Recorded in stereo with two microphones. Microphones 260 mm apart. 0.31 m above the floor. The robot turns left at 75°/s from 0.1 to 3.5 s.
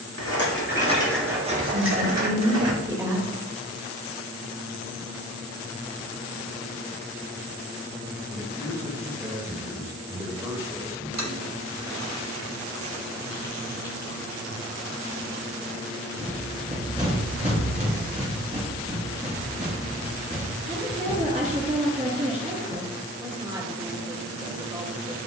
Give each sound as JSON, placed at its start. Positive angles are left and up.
{"t": 0.2, "sound": "a rattle", "azimuth_deg": 75, "distance_m": 2.5}
{"t": 1.7, "sound": "a woman speaking", "side_deg": -20, "distance_m": 1.6}
{"t": 8.3, "sound": "a man speaking", "side_deg": -10, "distance_m": 1.5}
{"t": 11.2, "sound": "a toilet flushing", "side_deg": -70, "distance_m": 1.2}
{"t": 16.1, "sound": "a rattle", "side_deg": -25, "distance_m": 3.5}
{"t": 20.7, "sound": "a woman speaking", "side_deg": -25, "distance_m": 3.5}
{"t": 23.2, "sound": "a woman speaking", "side_deg": -15, "distance_m": 1.3}